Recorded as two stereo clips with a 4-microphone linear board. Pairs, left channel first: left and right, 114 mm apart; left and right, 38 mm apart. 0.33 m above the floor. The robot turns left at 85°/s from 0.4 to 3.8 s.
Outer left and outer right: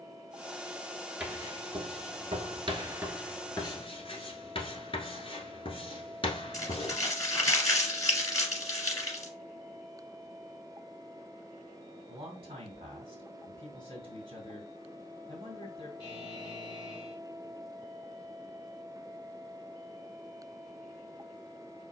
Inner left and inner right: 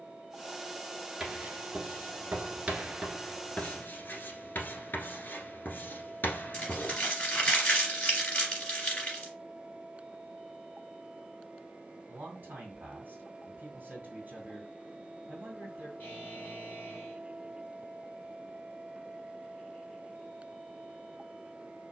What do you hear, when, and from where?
1.2 s writing: 10° right (ahead or behind), 1.2 m; by 7.0 s 50° left (ahead or behind), 1.2 m
6.5 s crumpling: 30° left (ahead or behind), 2.5 m
12.1 s a man speaking: 45° right (ahead or behind), 2 m
16.0 s a buzzer: 40° left (ahead or behind), 2.5 m